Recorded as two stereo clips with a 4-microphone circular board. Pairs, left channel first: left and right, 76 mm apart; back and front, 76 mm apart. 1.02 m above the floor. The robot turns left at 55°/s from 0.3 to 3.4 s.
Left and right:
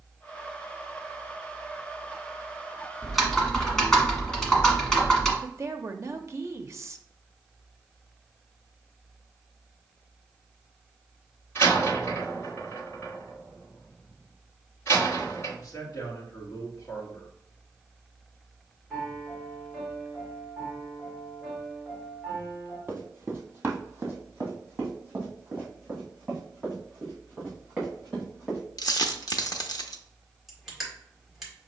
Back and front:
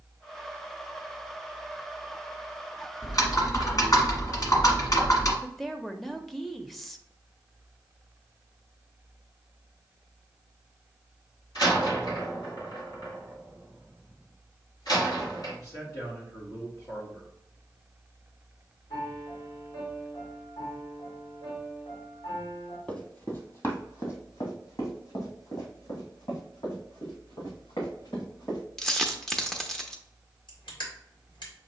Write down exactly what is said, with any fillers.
But there were no geese. and sat down in her little parlor.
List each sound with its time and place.
3.0 s typing on a keyboard: 170° right, 1.3 m; by 5.3 s 170° left, 1.3 m
5.4 s a woman speaking: 95° right, 0.6 m
11.6 s a door slam: 150° left, 1.8 m
15.6 s a man speaking: 140° left, 1.2 m
18.9 s a piano: straight behind, 2 m
22.9 s running footsteps: 125° right, 1.2 m; by 28.6 s 165° right, 4.5 m
28.8 s a dropped coin: 95° left, 0.7 m
30.5 s crushing: 175° right, 1.9 m